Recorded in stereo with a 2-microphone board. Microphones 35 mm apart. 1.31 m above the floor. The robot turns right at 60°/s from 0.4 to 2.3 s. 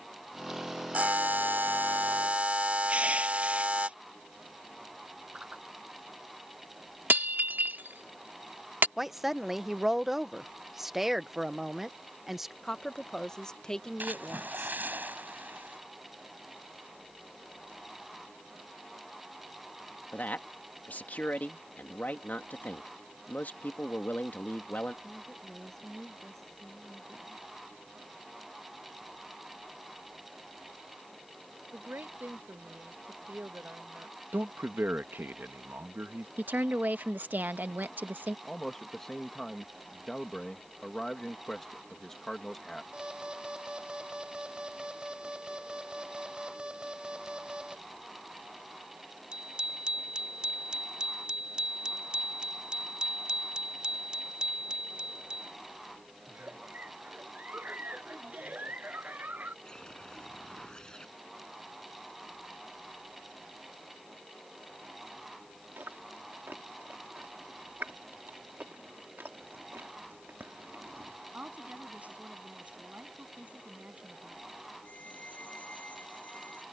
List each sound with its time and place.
0.9 s a buzzer: 130° right; by 3.9 s 45° right
2.9 s crushing: 40° right (ahead or behind)
5.3 s a whoosh: 25° right (ahead or behind)
7.1 s breaking glass: 70° right (ahead or behind)
9.0 s a woman speaking: 5° right (ahead or behind)
12.6 s a woman speaking: 20° left (ahead or behind)
14.0 s a splash: 60° right (ahead or behind)
20.1 s a man speaking: 55° left (ahead or behind)
25.0 s a woman speaking: 10° left (ahead or behind)
31.7 s a woman speaking: 80° right
34.3 s a man speaking: 80° right
36.4 s a woman speaking: 65° right (ahead or behind)
38.5 s a man speaking: 10° left (ahead or behind)
42.9 s an alarm: 25° right (ahead or behind)
49.3 s a bicycle bell: 25° right (ahead or behind)
56.3 s a giggle: 55° right (ahead or behind)
59.6 s a whoosh: 20° left (ahead or behind)
65.8 s chewing: 80° right
71.3 s a woman speaking: 45° right (ahead or behind)
74.8 s a violin: 45° left (ahead or behind)